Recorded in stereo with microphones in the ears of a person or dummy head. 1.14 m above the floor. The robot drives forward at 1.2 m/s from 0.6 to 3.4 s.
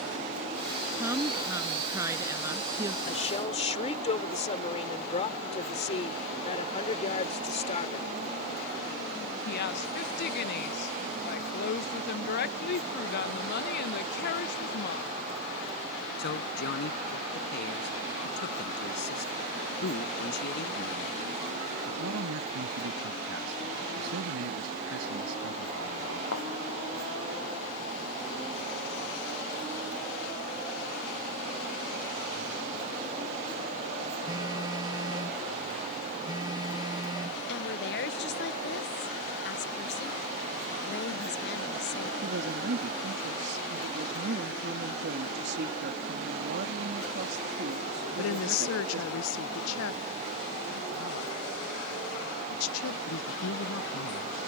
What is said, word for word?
Come, come, cried Emma. A shell shrieked over the submarine and dropped into the sea about a hundred yards to starboard. He asked fifty guineas. I closed with him directly, threw down the money, and the carriage was mine. So Johnny picked the pears and took them to his sister, who, when she had eaten them, the blowing left me to be tough task. So the man was pressing the stuff of the And were theirs just like this? Asked Percy. Ray and his family said he was a really conscious, and it was new and human thing to see her coming waddling across the fields. But in this search I received a check. Each check was the deal of our powers.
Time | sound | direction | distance
1.0 | a woman speaking | 15° right (ahead or behind) | ?
3.1 | a woman speaking | 35° left (ahead or behind) | ?
9.4 | a woman speaking | 55° left (ahead or behind) | ?
16.2 | a man speaking | 60° left (ahead or behind) | ?
21.9 | a man speaking | 90° right | ?
26.3 | a thud | 85° left | ?
34.2 | a phone buzzing | 20° right (ahead or behind) | ?
37.5 | a woman speaking | 50° left (ahead or behind) | ?
42.2 | a woman speaking | 55° right (ahead or behind) | ?
48.2 | a woman speaking | 70° left (ahead or behind) | ?
53.1 | a man speaking | 80° left | ?